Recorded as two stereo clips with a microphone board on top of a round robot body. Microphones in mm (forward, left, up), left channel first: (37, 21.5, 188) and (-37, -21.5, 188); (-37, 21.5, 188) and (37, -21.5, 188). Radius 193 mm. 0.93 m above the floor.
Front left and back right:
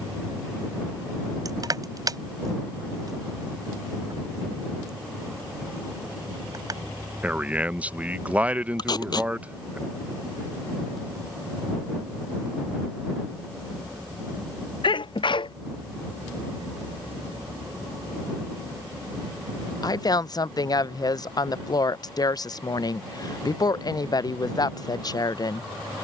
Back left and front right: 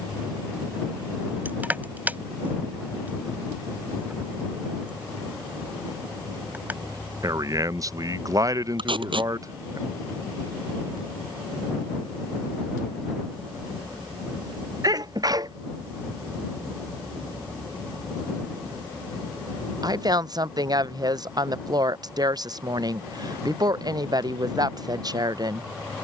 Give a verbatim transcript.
Mary Annesley glided into her heart. I found something of his on the floor upstairs this morning, before anybody was up, said Sheridan.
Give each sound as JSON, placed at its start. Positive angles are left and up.
{"t": 1.4, "sound": "crushing", "azimuth_deg": -105}
{"t": 7.2, "sound": "a man speaking", "azimuth_deg": -75}
{"t": 8.8, "sound": "tape being pulled", "azimuth_deg": -10}
{"t": 14.8, "sound": "a sneeze", "azimuth_deg": 10}
{"t": 19.8, "sound": "a woman speaking", "azimuth_deg": 0}